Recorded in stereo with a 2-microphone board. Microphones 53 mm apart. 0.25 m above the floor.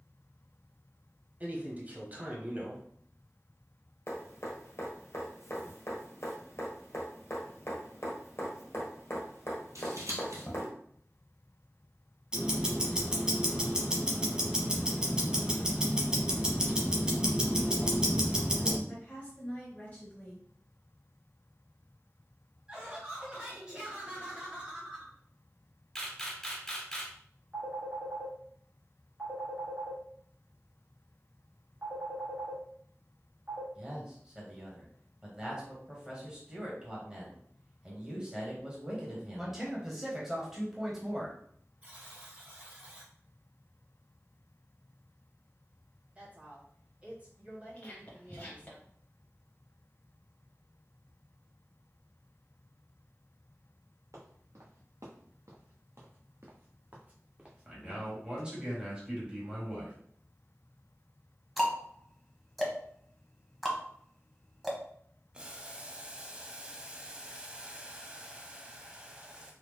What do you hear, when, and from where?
1.4 s a man speaking: 30° right (ahead or behind), 1.0 m
4.1 s dripping: 55° left (ahead or behind), 1.3 m
9.8 s scissors: 90° right, 1.3 m
12.3 s ticking: 15° right (ahead or behind), 0.9 m
18.9 s a woman speaking: 25° left (ahead or behind), 1.2 m
22.7 s laughter: 15° right (ahead or behind), 1.2 m
25.9 s a camera shutter: 10° left (ahead or behind), 1.1 m
27.5 s a phone ringing: 30° right (ahead or behind), 1.7 m
33.8 s a man speaking: 15° right (ahead or behind), 1.2 m
39.4 s a man speaking: 5° right (ahead or behind), 1.0 m
41.8 s a buzzer: 25° right (ahead or behind), 2 m
46.1 s a woman speaking: 25° right (ahead or behind), 1.3 m
47.8 s whispering: 25° left (ahead or behind), 1.1 m
54.1 s footsteps: 80° right, 1.8 m; by 58.5 s 5° left (ahead or behind), 1.5 m
57.6 s a man speaking: 20° right (ahead or behind), 1.6 m
61.6 s ticking: centre (ahead or behind), 0.8 m
65.3 s boiling: 20° right (ahead or behind), 0.5 m